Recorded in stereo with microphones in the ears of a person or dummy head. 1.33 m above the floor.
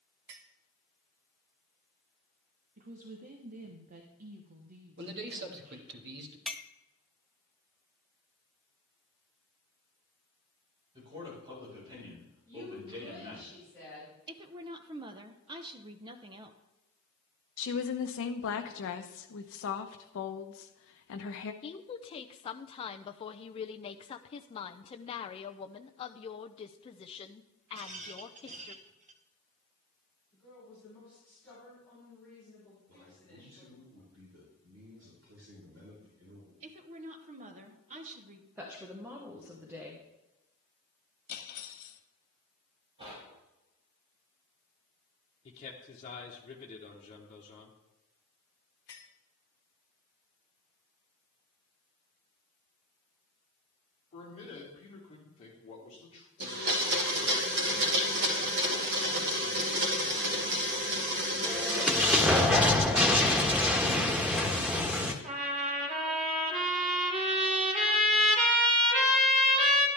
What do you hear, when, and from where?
0.3 s a clink: 45° right (ahead or behind), 0.7 m
2.8 s a woman speaking: 45° right (ahead or behind), 1.0 m
5.0 s a man speaking: 60° right (ahead or behind), 1.8 m
6.5 s a clink: centre (ahead or behind), 0.5 m
10.9 s a man speaking: 30° right (ahead or behind), 4.5 m
12.5 s a woman speaking: 10° left (ahead or behind), 5.5 m
14.3 s a woman speaking: 25° right (ahead or behind), 0.7 m
17.6 s a woman speaking: 65° left (ahead or behind), 0.9 m
21.6 s a woman speaking: 30° left (ahead or behind), 0.6 m
27.8 s a rattle: 40° right (ahead or behind), 0.9 m
30.3 s a woman speaking: 5° left (ahead or behind), 4 m
32.9 s a man speaking: 75° right (ahead or behind), 4 m
36.6 s a woman speaking: 45° right (ahead or behind), 1.2 m
38.6 s a woman speaking: 10° right (ahead or behind), 1.0 m
41.3 s cutlery clinking: 50° left (ahead or behind), 1.3 m
43.0 s knocking: 25° right (ahead or behind), 2.5 m
45.5 s a man speaking: 35° left (ahead or behind), 1.0 m
48.9 s a clink: 15° left (ahead or behind), 1.2 m
54.1 s a man speaking: 30° left (ahead or behind), 3 m
56.4 s a blender: 60° right (ahead or behind), 2.0 m
61.5 s an explosion: 5° right (ahead or behind), 1.2 m
65.2 s a trumpet: 40° right (ahead or behind), 1.9 m